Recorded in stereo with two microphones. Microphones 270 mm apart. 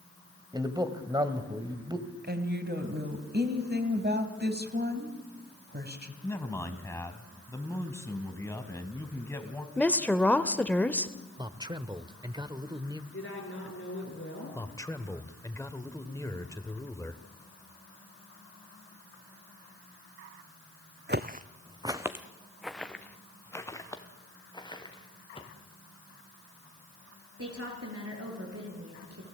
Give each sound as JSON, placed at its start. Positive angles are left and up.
{"t": 0.5, "sound": "a man speaking", "side_deg": -15, "distance_m": 2.0}
{"t": 2.2, "sound": "a woman speaking", "side_deg": -35, "distance_m": 2.5}
{"t": 6.2, "sound": "a man speaking", "side_deg": 10, "distance_m": 2.5}
{"t": 9.8, "sound": "a woman speaking", "side_deg": 5, "distance_m": 1.0}
{"t": 11.4, "sound": "a man speaking", "side_deg": -15, "distance_m": 1.0}
{"t": 13.1, "sound": "a woman speaking", "side_deg": 50, "distance_m": 6.5}
{"t": 14.5, "sound": "a man speaking", "side_deg": 10, "distance_m": 1.4}
{"t": 21.1, "sound": "footsteps", "side_deg": -40, "distance_m": 0.9}
{"t": 27.4, "sound": "a woman speaking", "side_deg": -60, "distance_m": 7.0}